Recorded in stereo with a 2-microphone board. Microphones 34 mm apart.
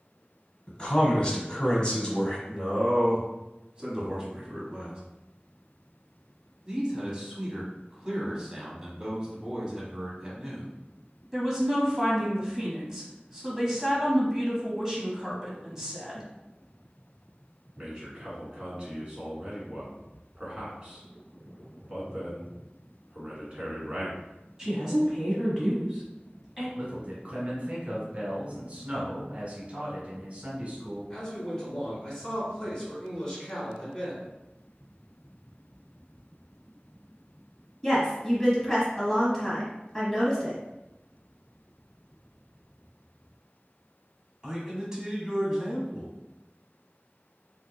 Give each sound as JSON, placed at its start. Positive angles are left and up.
{"t": 0.7, "sound": "a man speaking", "side_deg": 25, "distance_m": 1.1}
{"t": 2.5, "sound": "a man speaking", "side_deg": -30, "distance_m": 1.1}
{"t": 6.7, "sound": "a man speaking", "side_deg": -25, "distance_m": 1.2}
{"t": 11.3, "sound": "a woman speaking", "side_deg": -15, "distance_m": 1.0}
{"t": 17.8, "sound": "a man speaking", "side_deg": -25, "distance_m": 1.7}
{"t": 24.6, "sound": "a woman speaking", "side_deg": -15, "distance_m": 1.5}
{"t": 26.8, "sound": "a man speaking", "side_deg": -35, "distance_m": 1.3}
{"t": 31.1, "sound": "a man speaking", "side_deg": 20, "distance_m": 1.8}
{"t": 37.8, "sound": "a woman speaking", "side_deg": 15, "distance_m": 1.3}
{"t": 44.4, "sound": "a man speaking", "side_deg": -20, "distance_m": 1.1}